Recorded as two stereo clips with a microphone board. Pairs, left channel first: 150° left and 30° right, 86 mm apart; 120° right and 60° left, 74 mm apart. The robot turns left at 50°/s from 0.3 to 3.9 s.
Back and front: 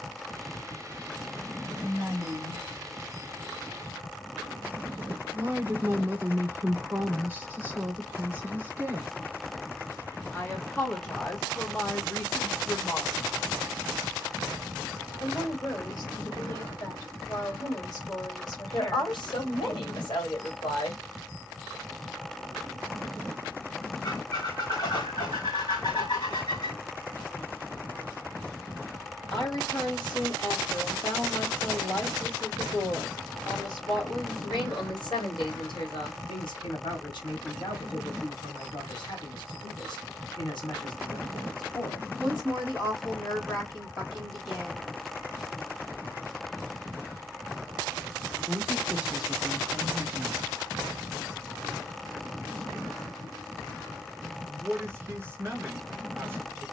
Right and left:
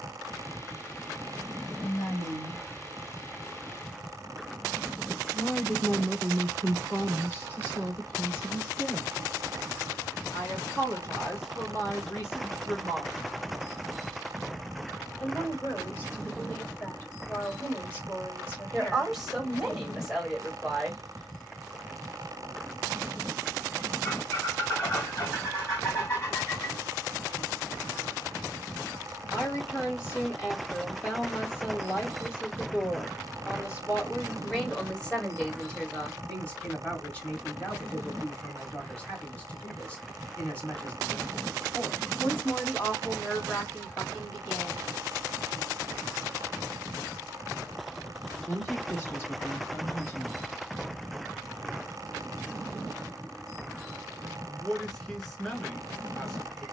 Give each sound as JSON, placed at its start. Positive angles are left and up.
{"t": 1.8, "sound": "a woman speaking", "azimuth_deg": -110, "distance_m": 2.0}
{"t": 5.1, "sound": "a woman speaking", "azimuth_deg": -80, "distance_m": 1.0}
{"t": 10.3, "sound": "a woman speaking", "azimuth_deg": -155, "distance_m": 1.7}
{"t": 15.2, "sound": "a woman speaking", "azimuth_deg": 180, "distance_m": 2.0}
{"t": 18.7, "sound": "a woman speaking", "azimuth_deg": 145, "distance_m": 1.6}
{"t": 24.0, "sound": "a squeak", "azimuth_deg": -175, "distance_m": 2.5}
{"t": 29.3, "sound": "a woman speaking", "azimuth_deg": -175, "distance_m": 3.5}
{"t": 34.4, "sound": "a woman speaking", "azimuth_deg": 160, "distance_m": 2.0}
{"t": 36.3, "sound": "a man speaking", "azimuth_deg": 165, "distance_m": 2.0}
{"t": 42.2, "sound": "a woman speaking", "azimuth_deg": 175, "distance_m": 3.5}
{"t": 48.5, "sound": "a woman speaking", "azimuth_deg": -110, "distance_m": 1.0}
{"t": 54.2, "sound": "a man speaking", "azimuth_deg": -40, "distance_m": 1.4}